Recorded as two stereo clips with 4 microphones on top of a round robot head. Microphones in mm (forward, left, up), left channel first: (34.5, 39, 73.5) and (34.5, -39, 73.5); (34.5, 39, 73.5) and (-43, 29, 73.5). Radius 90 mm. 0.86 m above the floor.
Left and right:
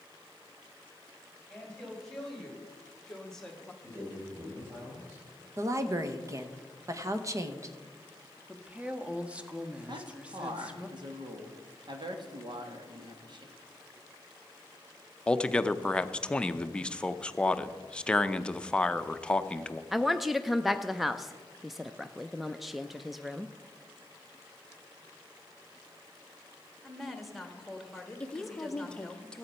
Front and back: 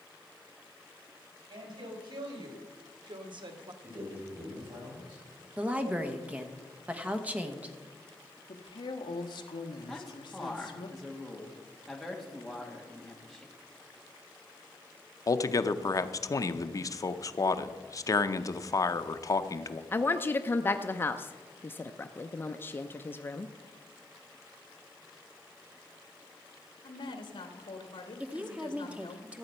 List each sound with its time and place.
1.5 s a woman speaking: 175° left, 3.5 m; by 3.7 s 170° left, 0.9 m
3.8 s a man speaking: 145° right, 6.5 m
5.6 s a woman speaking: 110° right, 1.0 m
8.5 s a woman speaking: 15° right, 1.2 m
9.9 s a man speaking: 85° right, 1.7 m
15.3 s a man speaking: 15° left, 0.7 m
19.9 s a woman speaking: 5° right, 0.6 m
26.8 s a woman speaking: straight ahead, 1.7 m
28.2 s a woman speaking: 140° left, 0.8 m